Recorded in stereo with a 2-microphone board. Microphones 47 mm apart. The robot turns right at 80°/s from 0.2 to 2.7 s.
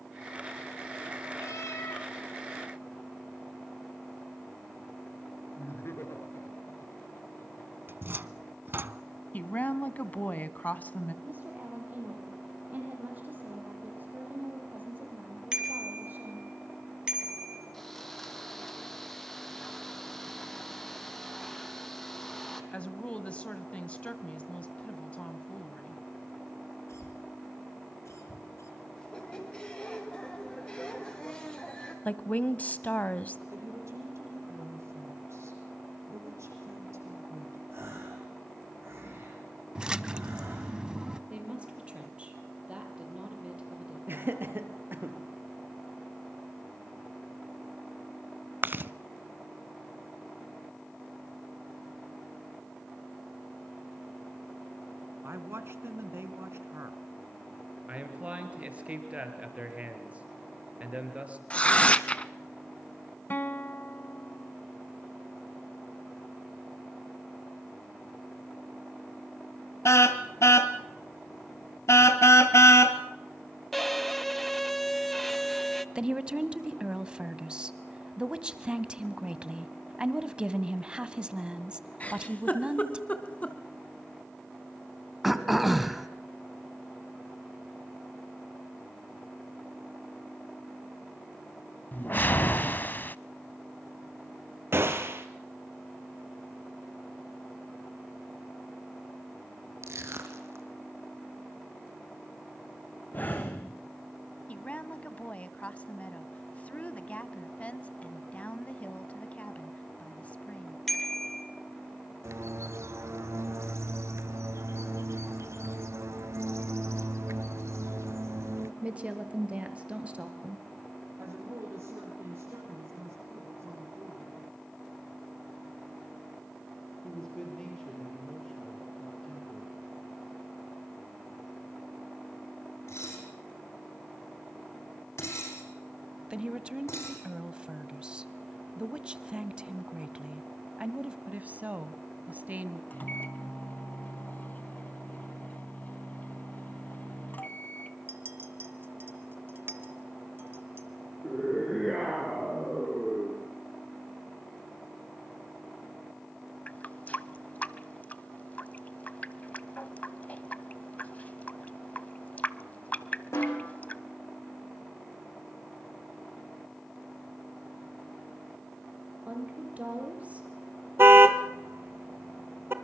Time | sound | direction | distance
1.4 | a cat meowing | 80° left | 2.5 m
5.6 | laughter | 55° left (ahead or behind) | 3 m
7.9 | a cupboard door | 55° right (ahead or behind) | 0.7 m
9.3 | a woman speaking | 35° left (ahead or behind) | 1.5 m
11.2 | a woman speaking | 40° right (ahead or behind) | 8 m
15.5 | a bicycle bell | 20° right (ahead or behind) | 4 m
17.7 | sawing | 5° left (ahead or behind) | 3 m
22.7 | a woman speaking | 25° left (ahead or behind) | 1.4 m
26.9 | a cough | 75° left (ahead or behind) | 5.5 m
29.0 | a squeak | 20° left (ahead or behind) | 5.5 m
32.0 | a woman speaking | 35° left (ahead or behind) | 1.1 m
33.5 | a woman speaking | 75° right (ahead or behind) | 9 m
37.7 | a gasp | 60° right (ahead or behind) | 9 m
39.8 | a splash | 20° right (ahead or behind) | 0.6 m
41.3 | a woman speaking | 25° right (ahead or behind) | 7 m
44.1 | laughter | 50° right (ahead or behind) | 4 m
48.6 | chewing | 50° right (ahead or behind) | 0.7 m
55.2 | a man speaking | 60° right (ahead or behind) | 2 m
57.9 | a man speaking | 30° right (ahead or behind) | 4.5 m
61.5 | tearing paper | 30° left (ahead or behind) | 1.1 m
63.3 | a guitar | 45° left (ahead or behind) | 0.9 m
69.8 | a car horn | 80° left | 2 m
73.7 | a violin | 5° left (ahead or behind) | 1.2 m
76.0 | a woman speaking | 20° right (ahead or behind) | 1.6 m
82.0 | a giggle | 30° left (ahead or behind) | 2.5 m
85.2 | throat clearing | 5° right (ahead or behind) | 2.0 m
91.9 | a whoosh | 45° left (ahead or behind) | 0.6 m
94.7 | a gunshot | 60° right (ahead or behind) | 3 m
99.8 | crushing | 70° right (ahead or behind) | 3 m
103.1 | breathing | 40° left (ahead or behind) | 3 m
104.5 | a woman speaking | 30° left (ahead or behind) | 1.2 m
110.9 | a bicycle bell | 5° left (ahead or behind) | 4 m
112.2 | a bird | 80° right | 1.2 m
118.8 | a woman speaking | 30° right (ahead or behind) | 3.5 m
121.2 | a woman speaking | 70° right (ahead or behind) | 7.5 m
127.0 | a man speaking | 15° left (ahead or behind) | 6 m
132.9 | dishes clattering | 75° left (ahead or behind) | 6.5 m
136.3 | a woman speaking | 20° right (ahead or behind) | 1.0 m
141.3 | a woman speaking | 35° right (ahead or behind) | 1.3 m
142.9 | a microwave | 40° left (ahead or behind) | 1.6 m
148.1 | a clink | 55° right (ahead or behind) | 1.6 m
151.2 | a scream | centre (ahead or behind) | 4 m
156.7 | a running tap | 35° left (ahead or behind) | 0.9 m
163.3 | a snare drum | 80° left | 8 m
169.3 | a woman speaking | 30° right (ahead or behind) | 6 m
171.0 | a car horn | 55° right (ahead or behind) | 2 m